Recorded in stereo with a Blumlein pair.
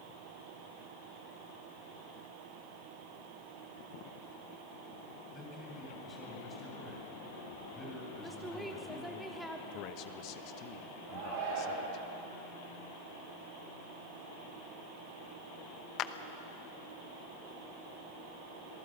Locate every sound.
5.3 s a man speaking: 20° left, 8 m
8.2 s a woman speaking: straight ahead, 3.5 m
9.7 s a man speaking: 40° left, 1.3 m
11.1 s a shout: 40° right, 7 m
16.0 s a clap: 35° left, 1.1 m